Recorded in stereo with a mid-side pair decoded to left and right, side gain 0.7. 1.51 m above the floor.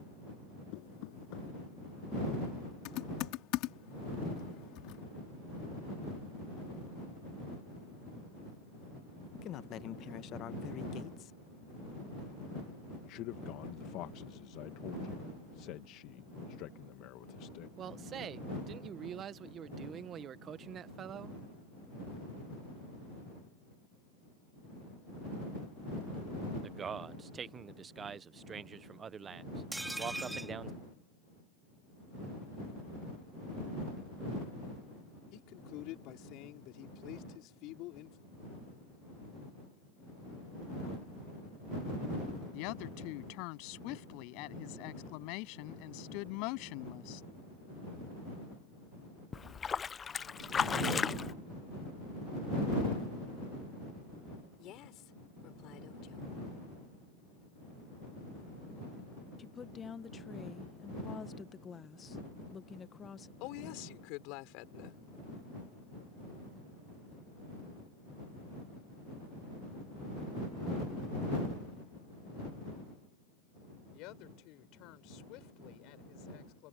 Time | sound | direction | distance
0.7 | knocking | 70° left | ?
2.9 | typing on a keyboard | 65° left | ?
9.3 | a man speaking | 50° left | ?
13.1 | a man speaking | 65° left | ?
17.8 | a man speaking | 40° right | ?
26.6 | a man speaking | 30° right | ?
29.7 | dishes clattering | 10° right | ?
35.3 | a man speaking | 60° left | ?
42.5 | a woman speaking | 70° left | ?
49.3 | a splash | 25° left | ?
54.6 | a woman speaking | 55° left | ?
59.4 | a woman speaking | 30° left | ?
63.4 | a woman speaking | 70° left | ?
73.9 | a woman speaking | 65° left | ?